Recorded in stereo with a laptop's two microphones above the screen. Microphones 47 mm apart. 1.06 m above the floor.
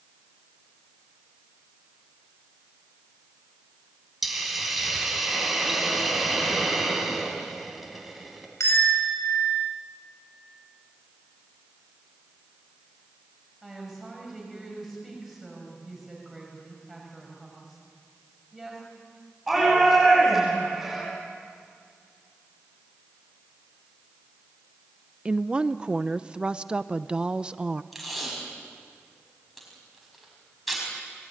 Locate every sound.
4.2 s a hiss: centre (ahead or behind), 2.5 m
8.6 s a bell: 85° left, 6.5 m
13.6 s a woman speaking: centre (ahead or behind), 6 m
19.5 s a shout: centre (ahead or behind), 9.5 m
25.2 s a woman speaking: 20° right (ahead or behind), 0.7 m
27.9 s tape being pulled: centre (ahead or behind), 5 m